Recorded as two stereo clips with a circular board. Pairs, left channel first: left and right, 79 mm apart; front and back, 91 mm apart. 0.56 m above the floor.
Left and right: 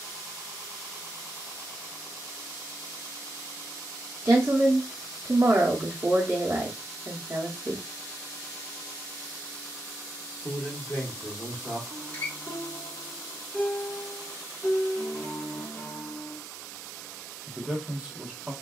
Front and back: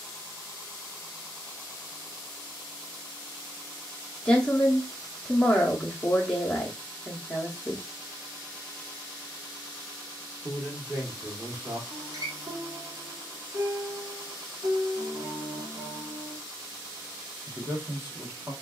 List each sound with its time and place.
4.2 s a woman speaking: 75° right, 0.7 m
10.4 s a man speaking: 125° left, 1.2 m
11.9 s a guitar: 155° left, 1.0 m
17.5 s a man speaking: 140° right, 1.1 m